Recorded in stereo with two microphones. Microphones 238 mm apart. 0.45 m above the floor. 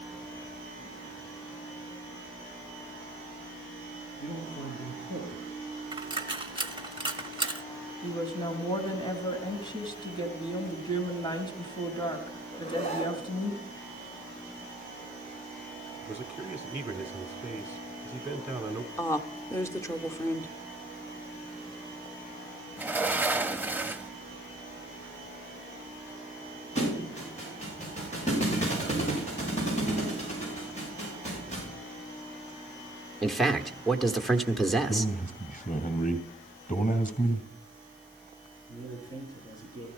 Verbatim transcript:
He was now more than ever anxious to get beyond the German lines before dark, but as the afternoon... There was a curious eagerness in his face as he bent down and opened... Ah, there's the trouble, friend. In fact, what does the Frenchman possess? Don't ask me, so Henry. Don't ask me. He nearly fainted as he gazed.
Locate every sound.
4.2 s a man speaking: 55° left (ahead or behind), 6 m
5.9 s a dropped coin: 20° right (ahead or behind), 0.6 m
8.0 s a woman speaking: 20° left (ahead or behind), 2.5 m
12.5 s a zipper: 25° left (ahead or behind), 3.5 m
16.0 s a man speaking: 10° right (ahead or behind), 1.1 m
19.0 s a woman speaking: 10° left (ahead or behind), 0.8 m
22.8 s a sliding door: 10° right (ahead or behind), 0.6 m
26.8 s a thud: 30° left (ahead or behind), 6.5 m
33.2 s a man speaking: centre (ahead or behind), 1.0 m
34.9 s a man speaking: 35° left (ahead or behind), 1.9 m
38.7 s a man speaking: 15° left (ahead or behind), 6 m